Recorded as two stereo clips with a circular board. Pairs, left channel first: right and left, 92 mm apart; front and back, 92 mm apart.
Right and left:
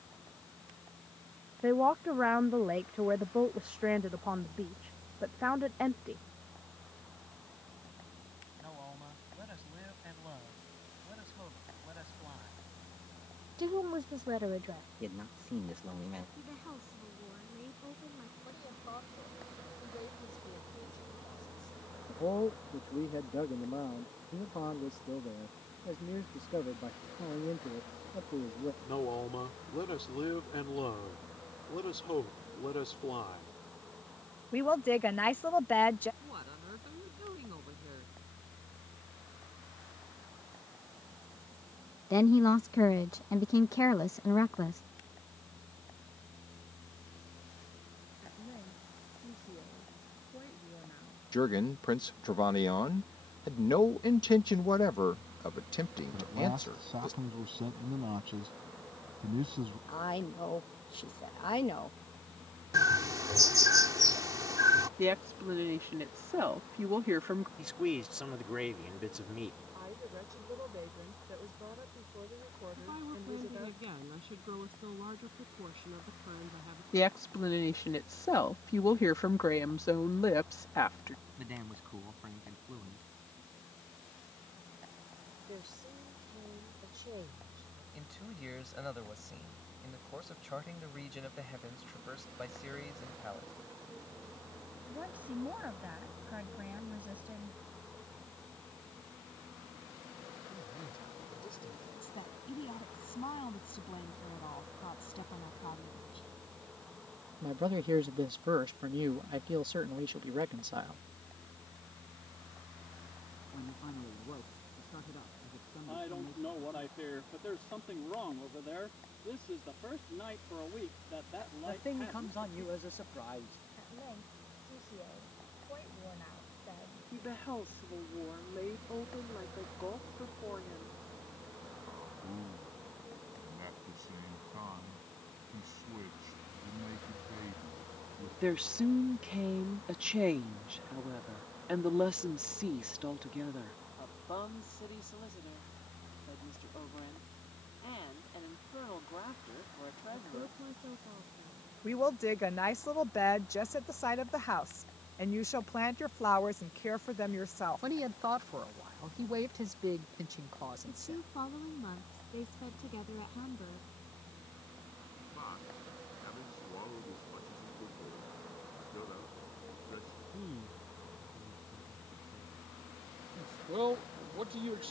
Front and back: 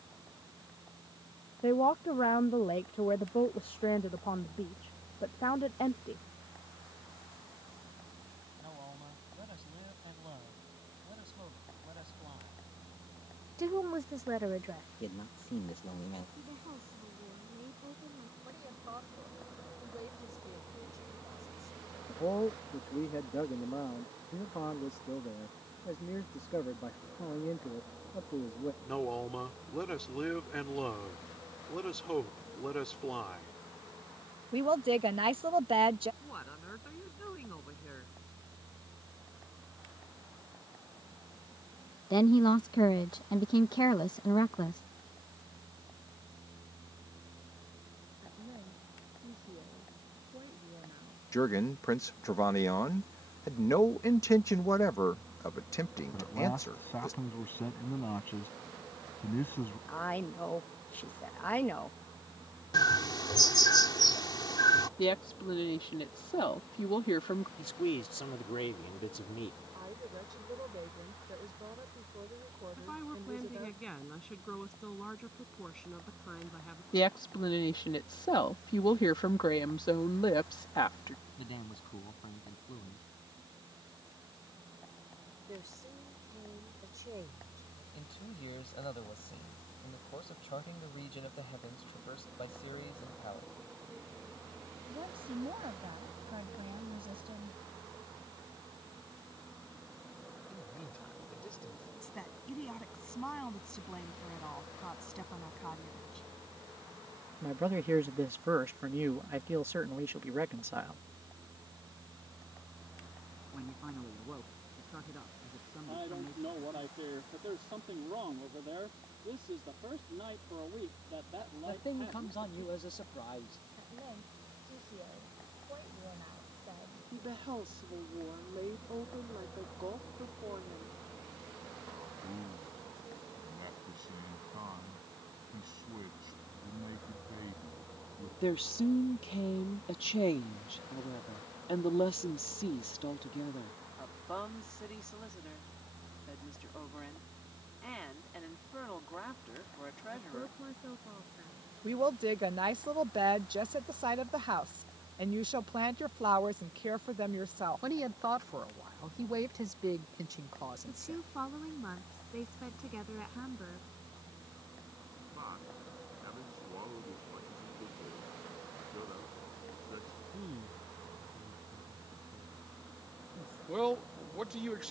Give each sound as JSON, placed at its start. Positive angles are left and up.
{"t": 1.6, "sound": "a woman speaking", "azimuth_deg": 15}
{"t": 8.6, "sound": "a man speaking", "azimuth_deg": 160}
{"t": 13.6, "sound": "a woman speaking", "azimuth_deg": 125}
{"t": 15.0, "sound": "a man speaking", "azimuth_deg": 10}
{"t": 16.4, "sound": "a woman speaking", "azimuth_deg": 170}
{"t": 18.4, "sound": "a woman speaking", "azimuth_deg": -130}
{"t": 22.1, "sound": "a man speaking", "azimuth_deg": -60}
{"t": 28.8, "sound": "a man speaking", "azimuth_deg": -85}
{"t": 34.5, "sound": "a woman speaking", "azimuth_deg": -160}
{"t": 36.2, "sound": "a woman speaking", "azimuth_deg": 70}
{"t": 42.1, "sound": "a woman speaking", "azimuth_deg": -40}
{"t": 48.2, "sound": "a woman speaking", "azimuth_deg": -145}
{"t": 51.3, "sound": "a man speaking", "azimuth_deg": -55}
{"t": 56.1, "sound": "a man speaking", "azimuth_deg": 65}
{"t": 59.9, "sound": "a woman speaking", "azimuth_deg": -70}
{"t": 62.7, "sound": "a bird", "azimuth_deg": 40}
{"t": 65.0, "sound": "a woman speaking", "azimuth_deg": 30}
{"t": 67.6, "sound": "a man speaking", "azimuth_deg": 10}
{"t": 69.7, "sound": "a woman speaking", "azimuth_deg": 140}
{"t": 72.8, "sound": "a woman speaking", "azimuth_deg": 85}
{"t": 76.9, "sound": "a woman speaking", "azimuth_deg": -40}
{"t": 81.4, "sound": "a man speaking", "azimuth_deg": 15}
{"t": 85.5, "sound": "a woman speaking", "azimuth_deg": 125}
{"t": 87.9, "sound": "a man speaking", "azimuth_deg": 0}
{"t": 94.9, "sound": "a woman speaking", "azimuth_deg": 160}
{"t": 100.5, "sound": "a man speaking", "azimuth_deg": -80}
{"t": 102.0, "sound": "a woman speaking", "azimuth_deg": -85}
{"t": 107.4, "sound": "a man speaking", "azimuth_deg": 115}
{"t": 113.5, "sound": "a man speaking", "azimuth_deg": -100}
{"t": 115.9, "sound": "a man speaking", "azimuth_deg": -165}
{"t": 121.7, "sound": "a man speaking", "azimuth_deg": -25}
{"t": 123.8, "sound": "a woman speaking", "azimuth_deg": -145}
{"t": 127.1, "sound": "a woman speaking", "azimuth_deg": -160}
{"t": 131.9, "sound": "a man speaking", "azimuth_deg": 135}
{"t": 138.4, "sound": "a woman speaking", "azimuth_deg": 10}
{"t": 144.0, "sound": "a woman speaking", "azimuth_deg": -85}
{"t": 150.1, "sound": "a woman speaking", "azimuth_deg": 100}
{"t": 151.8, "sound": "a woman speaking", "azimuth_deg": -150}
{"t": 157.8, "sound": "a woman speaking", "azimuth_deg": 135}
{"t": 160.9, "sound": "a woman speaking", "azimuth_deg": -100}
{"t": 165.3, "sound": "a man speaking", "azimuth_deg": -135}
{"t": 170.3, "sound": "a man speaking", "azimuth_deg": -175}
{"t": 173.7, "sound": "a man speaking", "azimuth_deg": 95}